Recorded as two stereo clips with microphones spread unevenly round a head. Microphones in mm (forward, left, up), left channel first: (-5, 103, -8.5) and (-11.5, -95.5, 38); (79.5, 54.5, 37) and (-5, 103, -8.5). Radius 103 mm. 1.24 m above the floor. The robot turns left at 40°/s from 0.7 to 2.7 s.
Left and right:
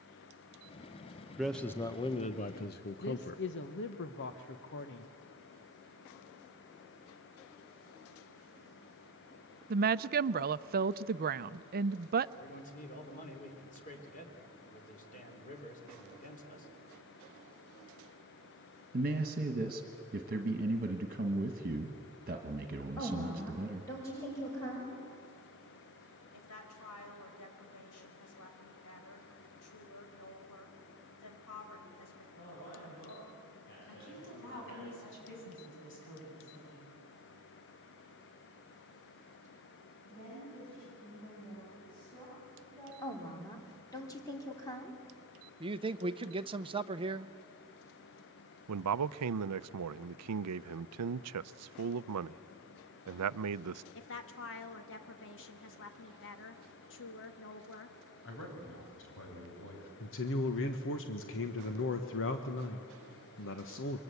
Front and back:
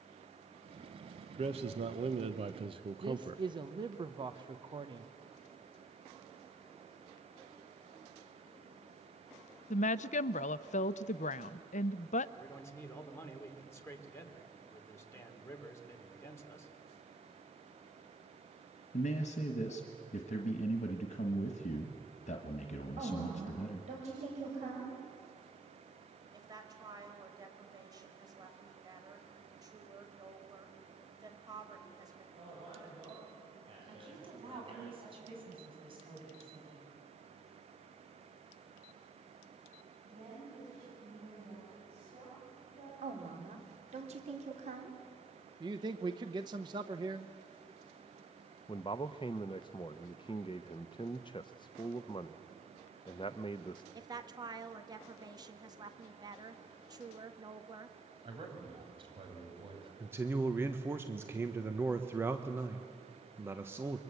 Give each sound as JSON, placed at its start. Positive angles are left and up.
{"t": 1.4, "sound": "a man speaking", "azimuth_deg": 180, "distance_m": 0.9}
{"t": 3.0, "sound": "a man speaking", "azimuth_deg": 115, "distance_m": 1.0}
{"t": 9.7, "sound": "a woman speaking", "azimuth_deg": -40, "distance_m": 0.6}
{"t": 12.4, "sound": "a man speaking", "azimuth_deg": 35, "distance_m": 3.5}
{"t": 18.9, "sound": "a man speaking", "azimuth_deg": -40, "distance_m": 1.4}
{"t": 23.0, "sound": "a woman speaking", "azimuth_deg": 165, "distance_m": 5.0}
{"t": 26.3, "sound": "a woman speaking", "azimuth_deg": 95, "distance_m": 5.0}
{"t": 32.4, "sound": "a man speaking", "azimuth_deg": 125, "distance_m": 8.5}
{"t": 33.9, "sound": "a woman speaking", "azimuth_deg": 120, "distance_m": 10.0}
{"t": 40.1, "sound": "a woman speaking", "azimuth_deg": 155, "distance_m": 10.0}
{"t": 43.0, "sound": "a woman speaking", "azimuth_deg": 160, "distance_m": 3.0}
{"t": 45.6, "sound": "a man speaking", "azimuth_deg": -160, "distance_m": 0.8}
{"t": 48.7, "sound": "a man speaking", "azimuth_deg": -95, "distance_m": 0.5}
{"t": 54.0, "sound": "a woman speaking", "azimuth_deg": 105, "distance_m": 2.0}
{"t": 58.2, "sound": "a man speaking", "azimuth_deg": 115, "distance_m": 6.0}
{"t": 60.0, "sound": "a man speaking", "azimuth_deg": 90, "distance_m": 1.3}